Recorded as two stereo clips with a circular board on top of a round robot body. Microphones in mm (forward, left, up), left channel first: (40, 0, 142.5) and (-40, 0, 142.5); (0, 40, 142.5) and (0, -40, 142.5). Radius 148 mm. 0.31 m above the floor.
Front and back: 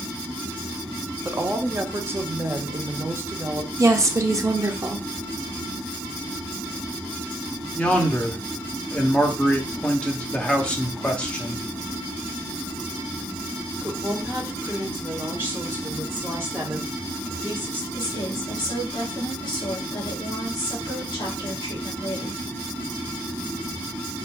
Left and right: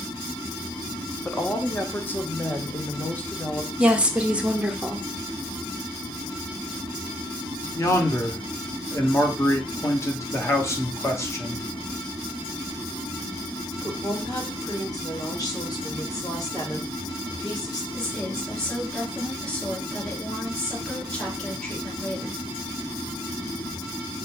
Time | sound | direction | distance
1.2 | a woman speaking | 145° left | 1.0 m
3.8 | a woman speaking | 155° right | 1.1 m
7.8 | a man speaking | 70° left | 1.4 m
13.8 | a woman speaking | 125° left | 2.5 m
17.9 | a woman speaking | 20° left | 3.5 m